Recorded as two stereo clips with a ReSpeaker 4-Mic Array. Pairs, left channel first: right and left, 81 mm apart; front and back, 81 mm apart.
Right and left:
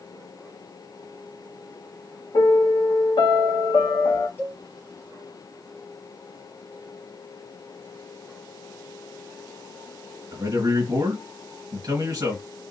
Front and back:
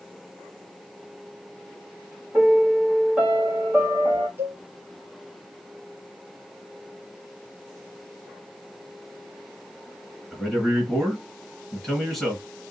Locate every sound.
2.3 s a piano: 105° right, 1.5 m
4.4 s a cowbell: 140° right, 1.4 m
10.3 s a man speaking: 95° left, 1.4 m